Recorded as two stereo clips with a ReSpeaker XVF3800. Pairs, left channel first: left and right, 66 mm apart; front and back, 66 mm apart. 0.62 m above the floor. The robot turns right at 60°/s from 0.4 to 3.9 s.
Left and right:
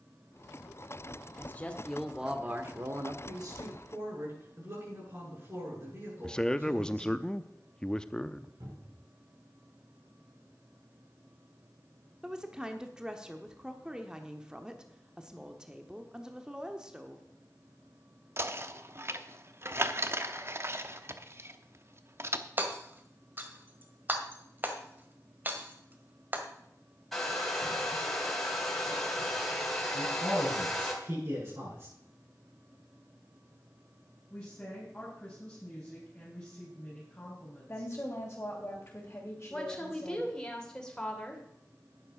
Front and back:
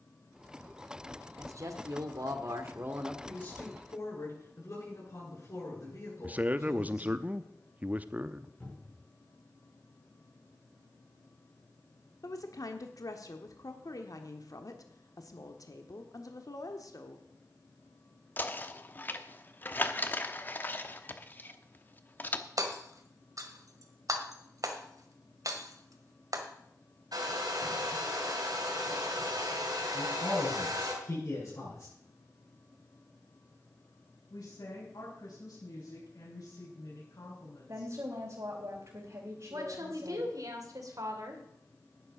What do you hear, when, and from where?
1.4 s a man speaking: 140° left, 1.6 m; by 3.1 s 115° right, 1.6 m
3.2 s a woman speaking: 80° right, 8.5 m; by 7.2 s 40° right, 8.5 m
6.2 s a man speaking: 150° left, 0.5 m
8.6 s a cupboard door: 65° right, 7 m
12.2 s a woman speaking: 10° right, 1.3 m
18.4 s knocking: 55° right, 0.8 m
22.6 s hammering: 150° right, 1.6 m
27.1 s a hair dryer: 175° left, 3.5 m
29.9 s a man speaking: 45° right, 8 m
34.3 s a woman speaking: 15° left, 4.5 m
37.7 s a woman speaking: 155° left, 3 m
39.5 s a woman speaking: 165° left, 3 m